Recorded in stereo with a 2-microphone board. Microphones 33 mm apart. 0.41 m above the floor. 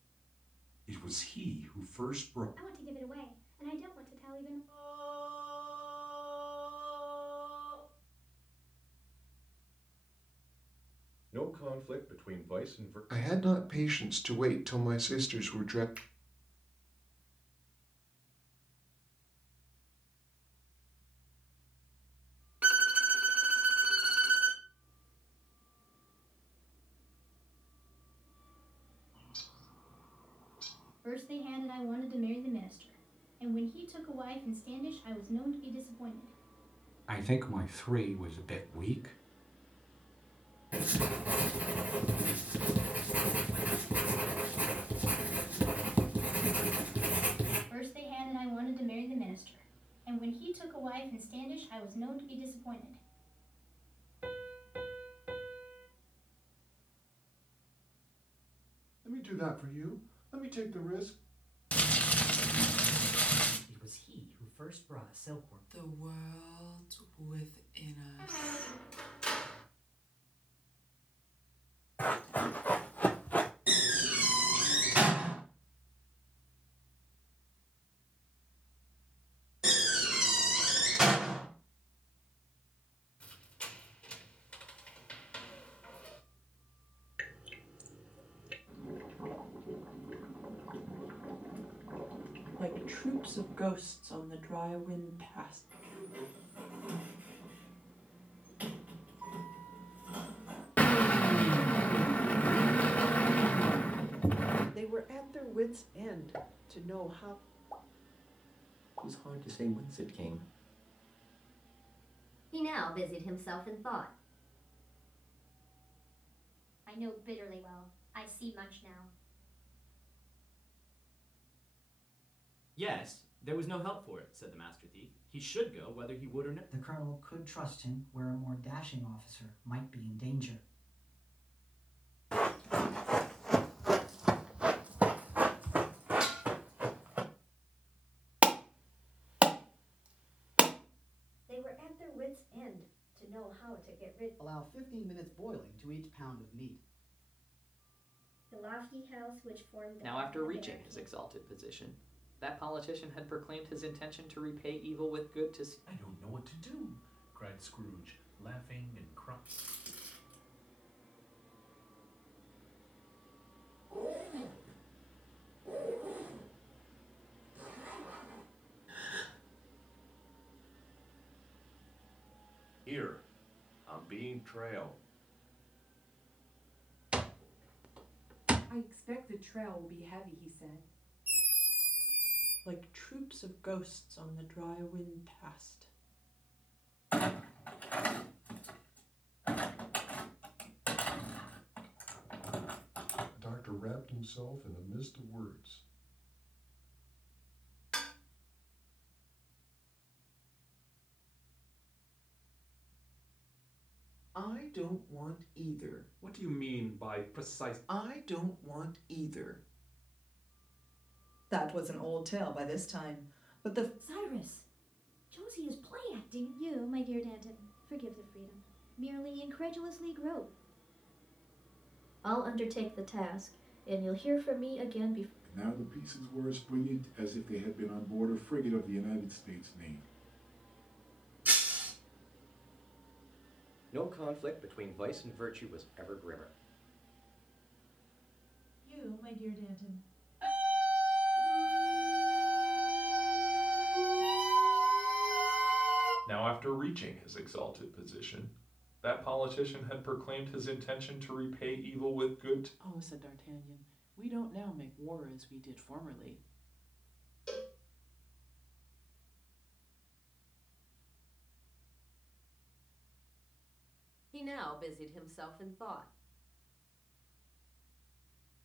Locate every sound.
0.9 s a man speaking: 25° right (ahead or behind), 1.6 m
2.6 s a woman speaking: 5° right (ahead or behind), 1.7 m
4.7 s singing: 50° right (ahead or behind), 2.0 m
11.3 s a man speaking: 40° right (ahead or behind), 1.6 m
13.1 s a man speaking: 15° right (ahead or behind), 0.8 m
15.9 s a finger snap: 45° right (ahead or behind), 1.7 m
22.6 s a violin: 50° right (ahead or behind), 0.6 m
29.1 s a bird: 35° left (ahead or behind), 1.9 m
31.0 s a woman speaking: 60° right (ahead or behind), 2.5 m
37.1 s a man speaking: 10° left (ahead or behind), 1.0 m
40.7 s writing: 70° right (ahead or behind), 2 m
47.7 s a woman speaking: 65° right (ahead or behind), 3 m
54.2 s a piano: 60° right (ahead or behind), 0.8 m
59.0 s a man speaking: 55° right (ahead or behind), 2 m
61.7 s crumpling: 55° left (ahead or behind), 0.8 m
63.7 s a man speaking: 50° right (ahead or behind), 2 m
65.7 s a woman speaking: 50° left (ahead or behind), 1.4 m
68.2 s a squeak: 30° left (ahead or behind), 0.8 m
72.0 s running footsteps: 75° left (ahead or behind), 1.5 m; by 73.5 s 60° left (ahead or behind), 0.6 m
73.7 s a door slam: 70° right (ahead or behind), 2 m
79.6 s a door slam: 20° right (ahead or behind), 1.4 m
83.2 s a squeak: 40° left (ahead or behind), 0.8 m
87.2 s dripping: 40° right (ahead or behind), 0.6 m
88.7 s boiling: 75° right (ahead or behind), 2.5 m
92.6 s a woman speaking: 60° right (ahead or behind), 2.5 m
95.7 s a sliding door: 65° right (ahead or behind), 1.4 m
100.8 s a drill: 65° left (ahead or behind), 1.0 m
104.8 s a woman speaking: 10° right (ahead or behind), 0.8 m
106.3 s a pop: 35° left (ahead or behind), 0.9 m
109.0 s a man speaking: 30° right (ahead or behind), 1.3 m
112.5 s a woman speaking: 35° left (ahead or behind), 1.3 m
116.9 s a woman speaking: 65° right (ahead or behind), 2.5 m
122.8 s a man speaking: 10° left (ahead or behind), 1.2 m
126.7 s a man speaking: 40° left (ahead or behind), 2 m
132.3 s running footsteps: 30° left (ahead or behind), 1.4 m; by 137.2 s 70° right (ahead or behind), 1.6 m
136.2 s dishes clattering: 30° right (ahead or behind), 0.9 m
138.4 s an alarm: 40° right (ahead or behind), 0.6 m
141.5 s a woman speaking: 45° right (ahead or behind), 2.5 m
144.4 s a man speaking: 40° left (ahead or behind), 1.6 m
148.5 s a woman speaking: 65° right (ahead or behind), 2.5 m
150.0 s a man speaking: 25° right (ahead or behind), 0.8 m
155.9 s a man speaking: 5° left (ahead or behind), 1.7 m
159.4 s a crack: 60° right (ahead or behind), 2.5 m
163.9 s a zipper: 80° right, 2 m
168.9 s a gasp: 75° right (ahead or behind), 3 m
172.9 s a man speaking: 10° left (ahead or behind), 1.1 m
177.1 s an alarm clock: 40° right (ahead or behind), 0.5 m
178.7 s a woman speaking: 70° right (ahead or behind), 2.5 m
181.3 s a scream: 55° right (ahead or behind), 3 m
182.7 s a woman speaking: 35° left (ahead or behind), 1.1 m
187.1 s a clunk: 60° left (ahead or behind), 1.7 m
193.3 s a man speaking: 30° left (ahead or behind), 1.8 m
197.9 s dishes clattering: 25° left (ahead or behind), 0.8 m
204.3 s a woman speaking: 40° left (ahead or behind), 1.7 m
206.2 s a man speaking: 25° left (ahead or behind), 0.8 m
207.9 s a woman speaking: 20° right (ahead or behind), 0.8 m
211.5 s a woman speaking: 10° right (ahead or behind), 1.3 m
214.0 s a woman speaking: 60° right (ahead or behind), 2 m
216.6 s a woman speaking: 30° right (ahead or behind), 0.8 m
222.2 s a woman speaking: 15° right (ahead or behind), 1.2 m
225.4 s a man speaking: 65° right (ahead or behind), 2.5 m
231.4 s breaking glass: 80° right, 2.5 m
233.9 s a man speaking: 25° right (ahead or behind), 0.8 m
238.8 s a woman speaking: 50° left (ahead or behind), 1.9 m
240.4 s a scream: 60° right (ahead or behind), 2.5 m
246.3 s a man speaking: 40° left (ahead or behind), 1.5 m
252.8 s a woman speaking: 30° right (ahead or behind), 0.8 m
257.5 s a cowbell: 20° left (ahead or behind), 1.6 m
264.3 s a woman speaking: centre (ahead or behind), 0.8 m